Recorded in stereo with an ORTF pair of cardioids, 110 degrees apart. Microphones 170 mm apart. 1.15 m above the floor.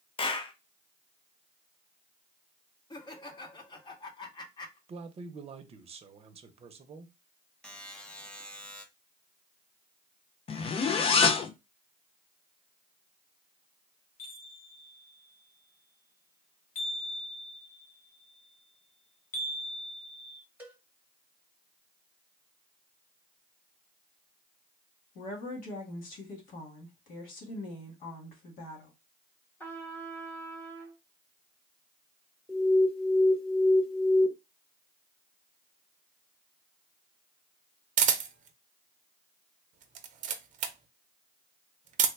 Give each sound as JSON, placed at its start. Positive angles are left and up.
{"t": 0.2, "sound": "a clap", "azimuth_deg": 35, "distance_m": 0.7}
{"t": 2.9, "sound": "laughter", "azimuth_deg": 30, "distance_m": 1.0}
{"t": 4.9, "sound": "a man speaking", "azimuth_deg": -40, "distance_m": 0.7}
{"t": 7.6, "sound": "a buzzer", "azimuth_deg": 5, "distance_m": 0.6}
{"t": 10.5, "sound": "a zipper", "azimuth_deg": 35, "distance_m": 0.5}
{"t": 14.2, "sound": "a chime", "azimuth_deg": 60, "distance_m": 1.6}
{"t": 20.6, "sound": "a cowbell", "azimuth_deg": -10, "distance_m": 1.2}
{"t": 25.1, "sound": "a woman speaking", "azimuth_deg": 65, "distance_m": 1.8}
{"t": 29.6, "sound": "a trumpet", "azimuth_deg": 10, "distance_m": 1.3}
{"t": 32.5, "sound": "an alarm", "azimuth_deg": 0, "distance_m": 1.2}
{"t": 38.0, "sound": "a camera shutter", "azimuth_deg": -50, "distance_m": 0.6}